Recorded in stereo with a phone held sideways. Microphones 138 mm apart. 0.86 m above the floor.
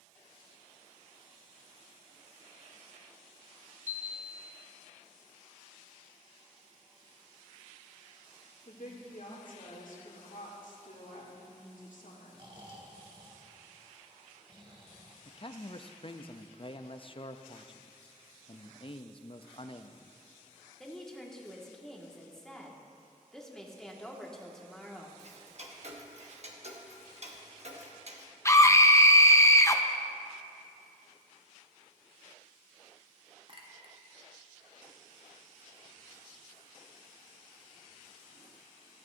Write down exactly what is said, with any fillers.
The big piazza is for hot still afternoons of summer. The cat never springs on the gray and less sure of passion, when an aim is most unaimed. Then he turned to its kings and said, "This may stand over till tomorrow."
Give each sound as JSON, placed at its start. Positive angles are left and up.
{"t": 3.9, "sound": "a chime", "side_deg": -65, "distance_m": 1.0}
{"t": 8.7, "sound": "a woman speaking", "side_deg": 70, "distance_m": 2.5}
{"t": 12.3, "sound": "snoring", "side_deg": -35, "distance_m": 1.9}
{"t": 15.2, "sound": "a man speaking", "side_deg": 40, "distance_m": 0.5}
{"t": 20.8, "sound": "a woman speaking", "side_deg": 5, "distance_m": 1.8}
{"t": 25.2, "sound": "ticking", "side_deg": -50, "distance_m": 1.2}
{"t": 28.4, "sound": "a scream", "side_deg": 20, "distance_m": 0.6}
{"t": 33.5, "sound": "a clink", "side_deg": -40, "distance_m": 1.6}